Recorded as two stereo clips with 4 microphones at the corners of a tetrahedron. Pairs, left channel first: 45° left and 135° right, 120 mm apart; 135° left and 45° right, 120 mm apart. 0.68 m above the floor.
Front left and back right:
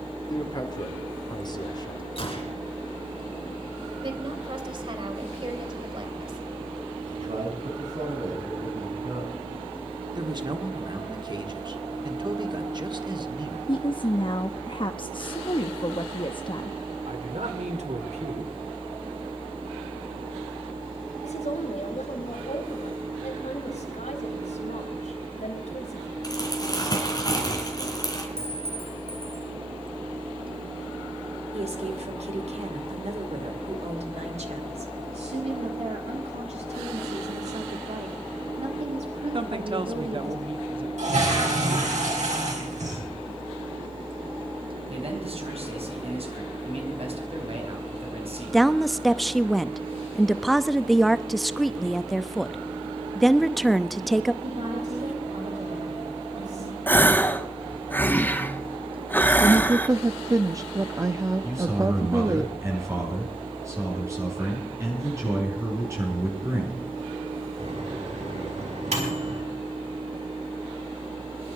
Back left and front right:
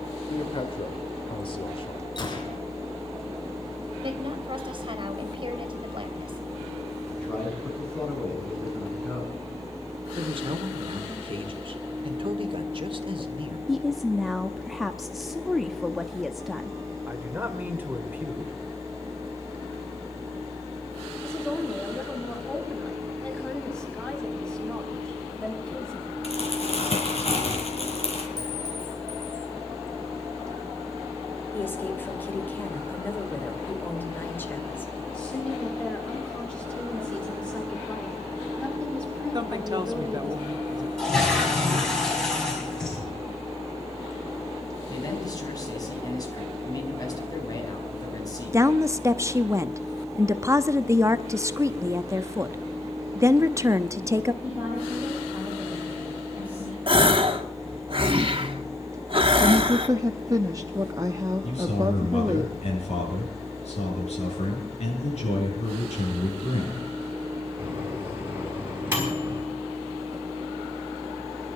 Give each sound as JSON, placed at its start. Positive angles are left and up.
{"t": 0.3, "sound": "a man speaking", "azimuth_deg": 95, "distance_m": 2.0}
{"t": 2.2, "sound": "a gunshot", "azimuth_deg": 85, "distance_m": 2.5}
{"t": 4.0, "sound": "a woman speaking", "azimuth_deg": -90, "distance_m": 3.0}
{"t": 7.0, "sound": "a man speaking", "azimuth_deg": -145, "distance_m": 7.0}
{"t": 10.2, "sound": "a man speaking", "azimuth_deg": -85, "distance_m": 1.5}
{"t": 13.7, "sound": "a woman speaking", "azimuth_deg": 40, "distance_m": 0.6}
{"t": 17.1, "sound": "a man speaking", "azimuth_deg": -120, "distance_m": 2.0}
{"t": 21.2, "sound": "a woman speaking", "azimuth_deg": 50, "distance_m": 4.5}
{"t": 26.2, "sound": "crumpling", "azimuth_deg": 105, "distance_m": 4.0}
{"t": 28.4, "sound": "a clink", "azimuth_deg": -170, "distance_m": 5.5}
{"t": 31.5, "sound": "a woman speaking", "azimuth_deg": -155, "distance_m": 2.5}
{"t": 35.1, "sound": "a woman speaking", "azimuth_deg": -145, "distance_m": 1.7}
{"t": 39.3, "sound": "a woman speaking", "azimuth_deg": -95, "distance_m": 1.2}
{"t": 41.0, "sound": "a toilet flushing", "azimuth_deg": -140, "distance_m": 6.0}
{"t": 44.9, "sound": "a man speaking", "azimuth_deg": -170, "distance_m": 4.5}
{"t": 48.5, "sound": "a woman speaking", "azimuth_deg": -40, "distance_m": 0.7}
{"t": 54.4, "sound": "a woman speaking", "azimuth_deg": -120, "distance_m": 5.0}
{"t": 56.9, "sound": "a gasp", "azimuth_deg": -25, "distance_m": 1.2}
{"t": 59.4, "sound": "a woman speaking", "azimuth_deg": -85, "distance_m": 0.7}
{"t": 61.4, "sound": "a man speaking", "azimuth_deg": 160, "distance_m": 8.0}
{"t": 67.6, "sound": "a microwave", "azimuth_deg": -115, "distance_m": 5.5}